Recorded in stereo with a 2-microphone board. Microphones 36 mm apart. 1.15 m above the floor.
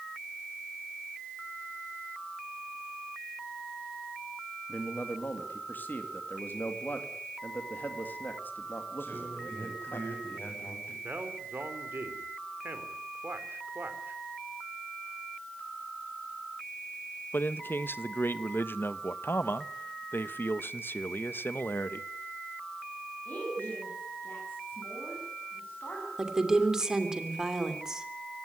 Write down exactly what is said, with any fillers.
In another moment he perceived that there was no blood, and that the headless necks did not look as if they had been cut. Bell, zong, ding. Hammer, clash, clash. But in the case of the great religion of Gautama, they feel sincerely a similarity. Angels, gasps Mord, like the dim scent in violets.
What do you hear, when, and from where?
4.7 s a man speaking: 60° left (ahead or behind), 2.5 m
9.0 s a man speaking: 75° left (ahead or behind), 10 m
11.0 s a man speaking: 75° right (ahead or behind), 3.5 m
17.3 s a man speaking: 80° left, 1.1 m
23.2 s a woman speaking: 75° left (ahead or behind), 8.5 m
26.2 s a woman speaking: 15° right (ahead or behind), 3 m